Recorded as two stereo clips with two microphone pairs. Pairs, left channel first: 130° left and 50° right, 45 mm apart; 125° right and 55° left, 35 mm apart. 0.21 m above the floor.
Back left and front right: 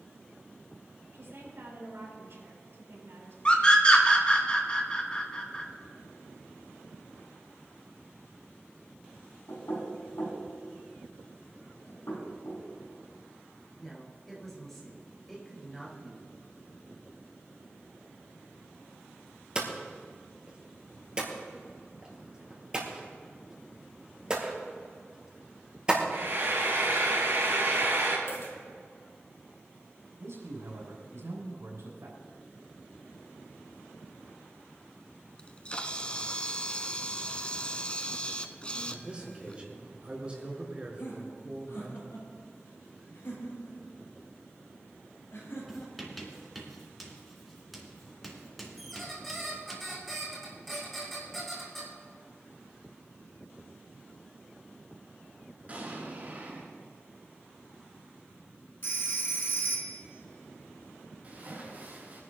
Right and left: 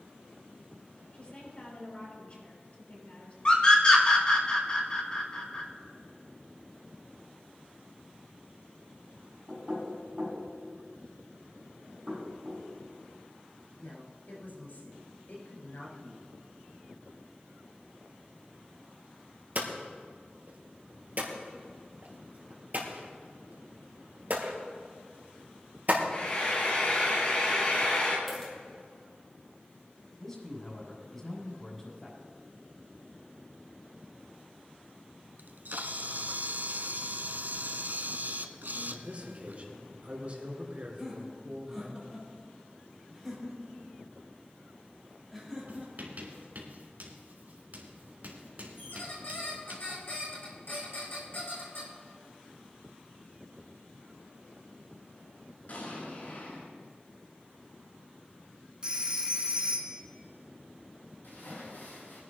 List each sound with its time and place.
1.1 s a woman speaking: 75° right, 5 m
3.5 s a scream: 175° right, 2 m
9.5 s knocking: 130° left, 5 m
13.8 s a woman speaking: 145° right, 4 m
19.6 s hammering: 20° left, 2.5 m
26.1 s frying: 70° right, 2.5 m
28.3 s a dropped coin: 150° left, 3.5 m
30.2 s a man speaking: 40° right, 5.5 m
35.4 s a camera shutter: 65° left, 0.7 m
38.9 s a man speaking: 10° left, 3 m
41.0 s laughter: 155° left, 5.5 m
45.7 s writing: 40° left, 3 m
48.8 s a squeak: 140° right, 3 m
55.7 s an explosion: 100° right, 3 m
58.8 s a phone ringing: 115° left, 2 m
61.2 s a splash: 105° right, 4.5 m